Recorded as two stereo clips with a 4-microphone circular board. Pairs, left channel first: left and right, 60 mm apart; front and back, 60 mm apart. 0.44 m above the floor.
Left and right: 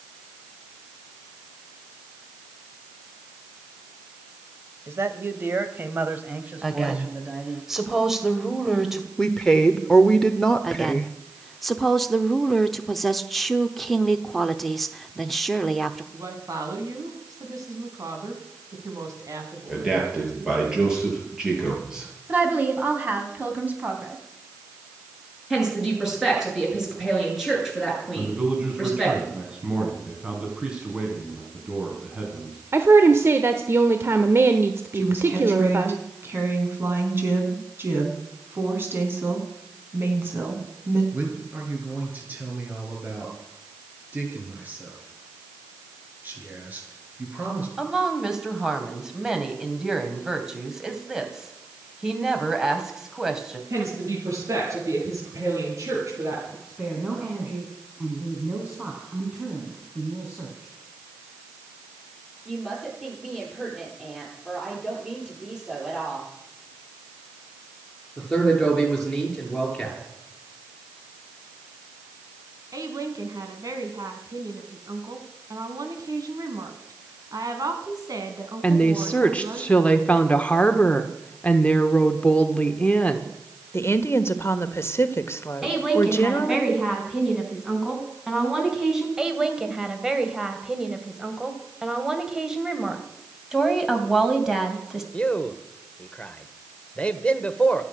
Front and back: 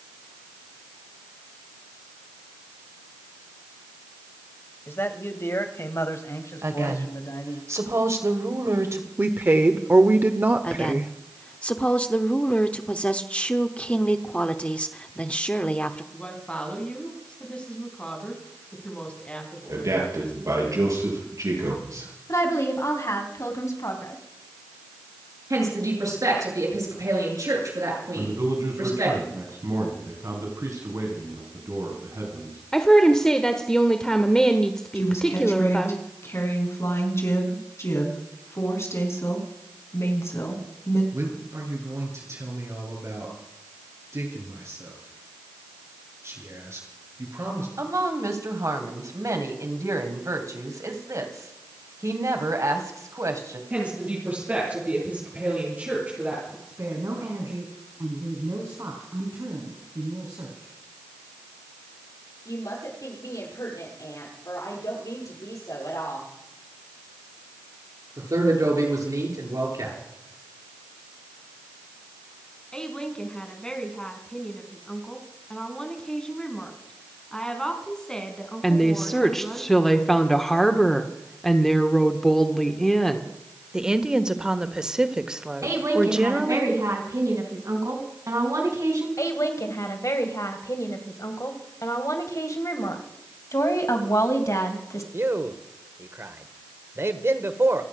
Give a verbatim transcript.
Is that you, dear? Came Mother's anxious voice from the dining room. Suppose the ruler to... We paid or we did not pay. Again. Suppose the ruler to possess true kingly qualities, then surely after... What follow you? said Missus Micawber, with her most affable... Adapted by Joseph Jacobs. But I believe I'll have Pilgrim's Progress. Hence the deep respect of the Episcopalian Church for that queen. When the villagers respect. returned next morning, they found the priest awaiting them at the door of the headland. I've heard him say that's the only time a man needs to be particular about it. Carrying flying jib, jib, forestaysail, mainsail, mid... When are you going to tell me all about Dick and myself? She asked. You promised... Among Mister Harmon's many endearing virtues is this. He never asks questions. Hence the deep respect of the Episcopalian Church for that. Spare no energy and leave no spot unturned in your search. You mustn't think me impertinent, Aunt, for I don't mean to be so at all. The third adobe was neat and well kept. Abe Lincoln had a very high opinion of his uncle, and on one occasion remarked, I have often said that Uncle And they Ward searched till they found a harbor, and there rode boldly in. The Indians upon the Pacific slope Abe Lincoln were generally... had a very high opinion of his uncle, and on one occasion Abe Lincoln had a very high opinion of his uncle, and on one occasion remarked, Story of Wally Dad. To... You, he cried. They've been before.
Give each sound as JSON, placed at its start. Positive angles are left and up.
{"t": 4.9, "sound": "a man speaking", "azimuth_deg": -45, "distance_m": 1.7}
{"t": 6.6, "sound": "a woman speaking", "azimuth_deg": -170, "distance_m": 2.5}
{"t": 9.2, "sound": "a woman speaking", "azimuth_deg": 165, "distance_m": 0.9}
{"t": 10.6, "sound": "a woman speaking", "azimuth_deg": 10, "distance_m": 0.9}
{"t": 16.1, "sound": "a woman speaking", "azimuth_deg": -70, "distance_m": 4.0}
{"t": 19.7, "sound": "a man speaking", "azimuth_deg": -165, "distance_m": 8.0}
{"t": 22.3, "sound": "a woman speaking", "azimuth_deg": -25, "distance_m": 3.5}
{"t": 25.5, "sound": "a woman speaking", "azimuth_deg": -170, "distance_m": 8.0}
{"t": 28.1, "sound": "a man speaking", "azimuth_deg": -160, "distance_m": 4.0}
{"t": 32.7, "sound": "a woman speaking", "azimuth_deg": -75, "distance_m": 1.1}
{"t": 35.0, "sound": "a woman speaking", "azimuth_deg": -35, "distance_m": 5.0}
{"t": 41.1, "sound": "a man speaking", "azimuth_deg": -145, "distance_m": 6.0}
{"t": 47.8, "sound": "a woman speaking", "azimuth_deg": -165, "distance_m": 3.0}
{"t": 53.7, "sound": "a woman speaking", "azimuth_deg": -120, "distance_m": 6.5}
{"t": 56.7, "sound": "a woman speaking", "azimuth_deg": -155, "distance_m": 3.5}
{"t": 62.5, "sound": "a woman speaking", "azimuth_deg": -10, "distance_m": 10.0}
{"t": 68.2, "sound": "a man speaking", "azimuth_deg": 180, "distance_m": 6.5}
{"t": 72.7, "sound": "a woman speaking", "azimuth_deg": -80, "distance_m": 3.5}
{"t": 78.6, "sound": "a woman speaking", "azimuth_deg": 75, "distance_m": 1.3}
{"t": 83.7, "sound": "a woman speaking", "azimuth_deg": 105, "distance_m": 1.3}
{"t": 85.6, "sound": "a woman speaking", "azimuth_deg": -170, "distance_m": 4.5}
{"t": 89.2, "sound": "a woman speaking", "azimuth_deg": -10, "distance_m": 2.5}
{"t": 93.5, "sound": "a woman speaking", "azimuth_deg": -5, "distance_m": 3.0}
{"t": 95.1, "sound": "a man speaking", "azimuth_deg": 155, "distance_m": 1.4}